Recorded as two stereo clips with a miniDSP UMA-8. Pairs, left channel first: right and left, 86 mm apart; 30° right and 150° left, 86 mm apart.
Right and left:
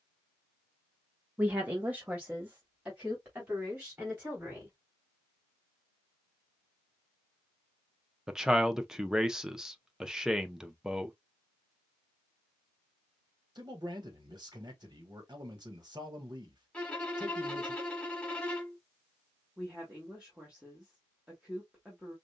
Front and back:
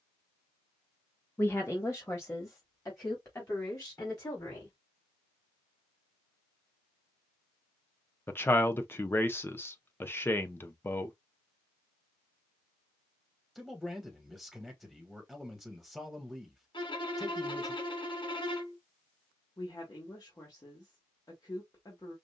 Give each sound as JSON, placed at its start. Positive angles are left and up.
{"t": 1.4, "sound": "a woman speaking", "azimuth_deg": 25, "distance_m": 1.0}
{"t": 8.3, "sound": "a man speaking", "azimuth_deg": 15, "distance_m": 0.7}
{"t": 13.6, "sound": "a man speaking", "azimuth_deg": 60, "distance_m": 1.5}
{"t": 16.7, "sound": "a violin", "azimuth_deg": -15, "distance_m": 1.3}
{"t": 19.6, "sound": "a woman speaking", "azimuth_deg": 10, "distance_m": 1.8}